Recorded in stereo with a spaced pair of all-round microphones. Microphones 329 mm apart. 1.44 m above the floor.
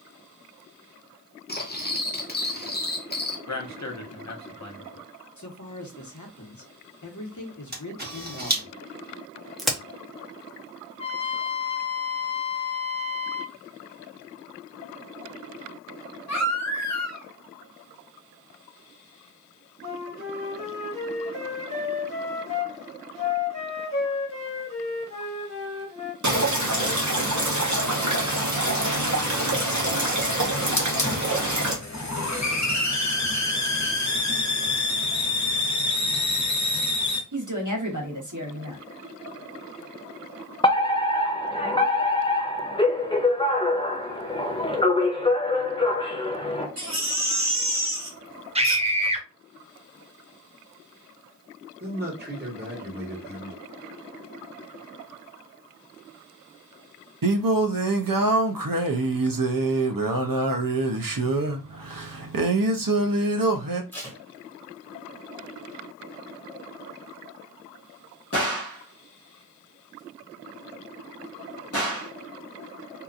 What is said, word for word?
Graham stared at him absentmindedly. So far as this happens, everything is rich in water. Doing everybody this year, you know. This is a virus. Await further instructions. Do not treat her bad, you made it bad. People think I'm crazy, but I'm not really sure. And it's a little head.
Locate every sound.
1.5 s cutlery clinking: 30° left (ahead or behind), 0.6 m
3.5 s a man speaking: 55° left (ahead or behind), 0.8 m
5.4 s a man speaking: 60° left (ahead or behind), 1.0 m
7.7 s a camera shutter: 30° right (ahead or behind), 1.2 m
9.6 s a crack: centre (ahead or behind), 0.7 m
11.0 s a trumpet: 20° left (ahead or behind), 1.0 m
16.3 s a baby crying: 55° left (ahead or behind), 0.8 m
19.8 s a flute: 55° left (ahead or behind), 1.2 m
26.2 s dripping: 60° right (ahead or behind), 0.8 m
30.8 s a hiss: 55° left (ahead or behind), 0.7 m
37.3 s a woman speaking: 65° right (ahead or behind), 1.1 m
40.6 s a fire alarm: 15° left (ahead or behind), 0.7 m
46.8 s a baby crying: 55° right (ahead or behind), 0.9 m
48.5 s a scream: 20° right (ahead or behind), 0.7 m
51.8 s a man speaking: 30° right (ahead or behind), 1.3 m
57.2 s singing: 85° right, 0.6 m
63.9 s tape being pulled: 5° left (ahead or behind), 1.2 m
68.3 s a gunshot: 45° left (ahead or behind), 1.1 m